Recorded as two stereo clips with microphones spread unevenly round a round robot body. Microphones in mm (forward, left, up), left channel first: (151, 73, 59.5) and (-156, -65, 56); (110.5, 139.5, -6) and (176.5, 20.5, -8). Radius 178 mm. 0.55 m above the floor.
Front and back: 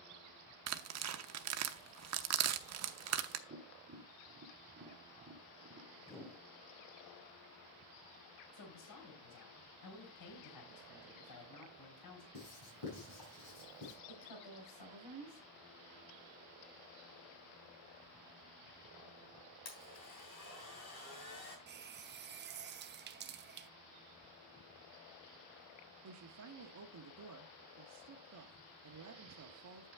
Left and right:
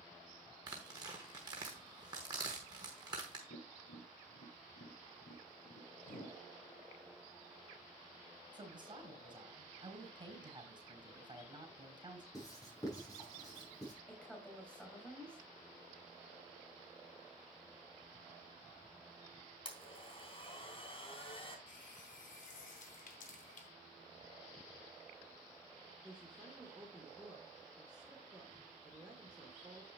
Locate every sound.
0.7 s tearing paper: 125° right, 0.8 m
3.5 s tapping: 145° left, 1.2 m
6.0 s a whoosh: 105° left, 2.5 m
8.5 s a woman speaking: 5° right, 3 m
12.3 s writing: 55° left, 4.5 m
14.1 s a woman speaking: 35° left, 3.5 m
19.6 s a blender: 70° left, 3 m
21.7 s a running tap: 145° left, 0.6 m
26.0 s a woman speaking: 140° right, 1.0 m